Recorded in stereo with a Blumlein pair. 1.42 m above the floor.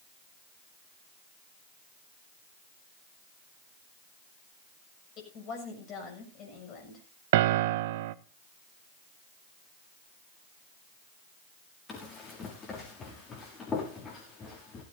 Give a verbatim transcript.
It wasn't done in England.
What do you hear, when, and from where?
5.2 s a woman speaking: 35° left, 7 m
7.3 s a piano: 55° right, 0.6 m
11.9 s running footsteps: 20° left, 6 m